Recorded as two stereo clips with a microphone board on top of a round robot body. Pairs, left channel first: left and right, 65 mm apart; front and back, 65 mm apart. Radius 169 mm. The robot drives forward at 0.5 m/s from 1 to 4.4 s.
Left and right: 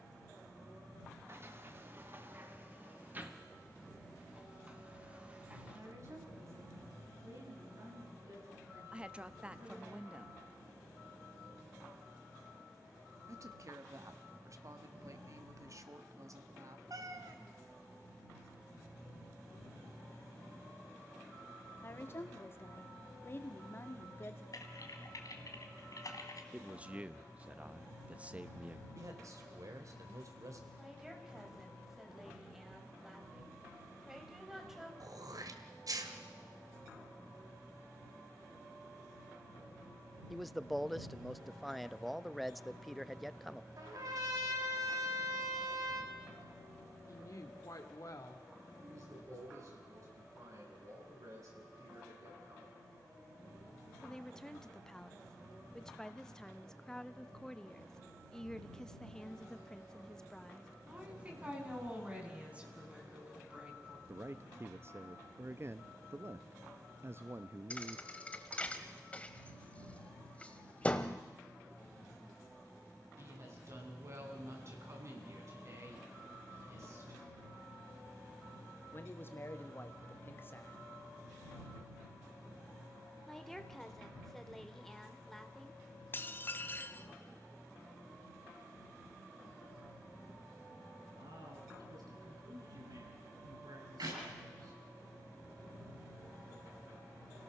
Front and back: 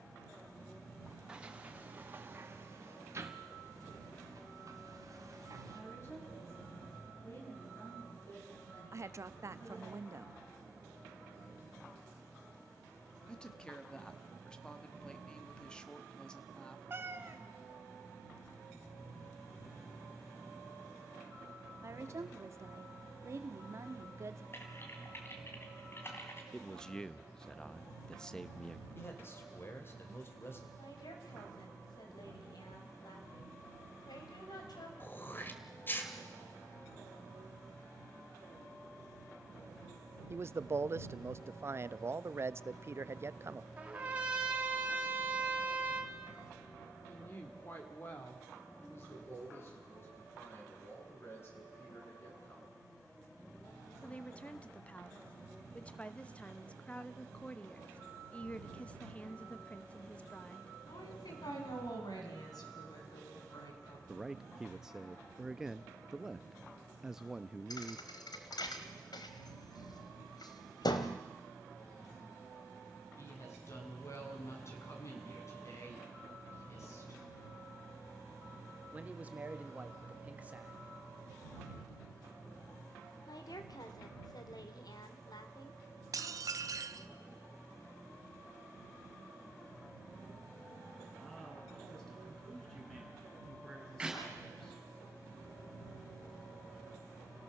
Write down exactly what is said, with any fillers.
I had dropped that from the window. I took care of that, responded Blakeney with his short, pleasant laugh. Larry Temple died, leaving you money and goods. It was you, said I, that saved me a... He had the squarest and most resolute... My dear cousin, said Lady Anne, laughing, pray do not trouble... He was the boldest and most defiant of all the Reds that Peter had yet come upon. He knew quite well he was the boldest and most defiant of all the Reds that Peter had yet come upon. So they returned to the palace, which by this time was crowded with courtiers, eager to kiss the hands of the prince and his bride. I think I know already, answered the Red Velvet Bridesmaid. The right, he would say, or again, the left, as one who knew... He has done well not to come in here today, he hissed. Wendy was married in white with a pink satin. My dear cousin, said Lady Anne, laughing. Ah, what was the conclusion you made? Inquired Mister Peters.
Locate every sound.
1.3 s a sliding door: 110° right, 1.5 m; by 5.8 s 155° right, 2.5 m
5.7 s a woman speaking: 50° right, 8.5 m
8.9 s a woman speaking: 160° right, 1.1 m
13.3 s a woman speaking: 75° right, 1.7 m
16.9 s a cat meowing: 125° right, 1.2 m
21.8 s a woman speaking: 140° left, 1.8 m
24.5 s typing on a keyboard: 55° left, 1.8 m
26.5 s a man speaking: 60° right, 1.1 m
28.9 s a man speaking: 55° right, 3 m
30.8 s a woman speaking: 5° right, 4 m
35.0 s throat clearing: 60° right, 1.6 m
40.3 s a man speaking: straight behind, 0.7 m
43.8 s a trumpet: 110° right, 3.5 m
47.1 s a woman speaking: 55° left, 1.8 m
48.8 s a man speaking: 55° right, 8 m
54.0 s a woman speaking: 25° left, 1.1 m
60.9 s a woman speaking: 20° right, 5.5 m
64.1 s a man speaking: 100° right, 0.7 m
67.7 s a thud: 20° left, 1.0 m
73.2 s a woman speaking: 45° right, 6.5 m
78.9 s a man speaking: 125° left, 1.6 m
83.3 s a woman speaking: 5° left, 2 m
86.1 s dishes clattering: 150° left, 0.7 m
91.2 s a man speaking: 85° right, 8.5 m
94.0 s a clap: 105° right, 9.5 m